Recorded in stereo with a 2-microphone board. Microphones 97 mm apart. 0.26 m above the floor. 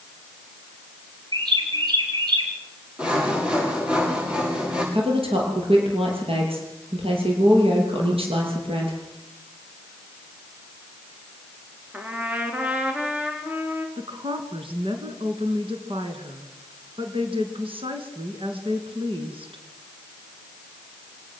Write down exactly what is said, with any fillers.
Cover the top with whipped whites of eggs and place a raw yolk on each slice of bread. The Croppers never openly defied her, but they did precisely as they pleased.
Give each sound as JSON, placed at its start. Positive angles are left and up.
{"t": 1.3, "sound": "a bird", "side_deg": -50, "distance_m": 4.0}
{"t": 3.0, "sound": "sawing", "side_deg": -10, "distance_m": 8.5}
{"t": 5.0, "sound": "a woman speaking", "side_deg": -75, "distance_m": 7.5}
{"t": 11.9, "sound": "a trumpet", "side_deg": -15, "distance_m": 3.5}
{"t": 14.0, "sound": "a woman speaking", "side_deg": -65, "distance_m": 4.0}